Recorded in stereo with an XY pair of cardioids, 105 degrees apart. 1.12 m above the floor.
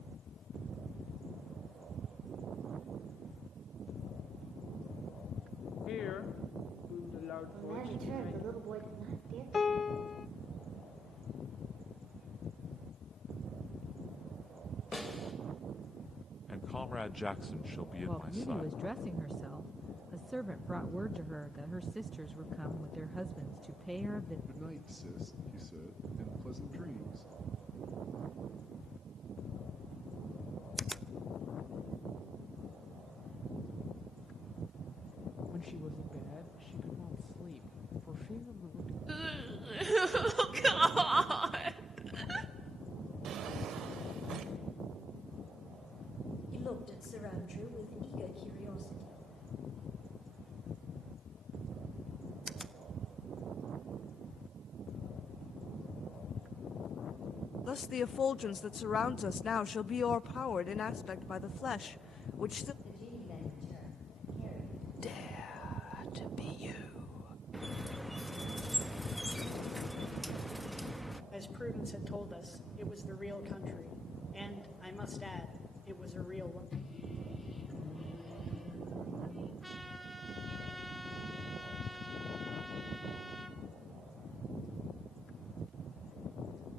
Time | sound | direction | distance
5.9 | a woman speaking | 65° left | 2 m
7.5 | a woman speaking | 65° right | 3.5 m
9.5 | a piano | 30° left | 0.5 m
14.9 | a snare drum | 15° left | 4.5 m
16.5 | a man speaking | 10° left | 1.0 m
18.1 | a woman speaking | 10° right | 0.6 m
24.5 | a man speaking | 15° right | 2 m
30.8 | a finger snap | 15° left | 0.6 m
35.5 | a woman speaking | 30° left | 1.1 m
39.1 | crying | 20° right | 1.6 m
43.2 | a drawer | 65° right | 2 m
46.5 | a woman speaking | 45° left | 5.5 m
52.5 | a finger snap | 15° left | 1.5 m
57.7 | a woman speaking | 50° left | 0.6 m
62.8 | a woman speaking | 55° left | 6.5 m
65.0 | whispering | 55° left | 1.5 m
67.5 | a squeak | 10° right | 1.1 m
71.3 | a man speaking | 10° left | 3.5 m
76.7 | a microwave | 35° left | 1.6 m
79.6 | a trumpet | 5° right | 4 m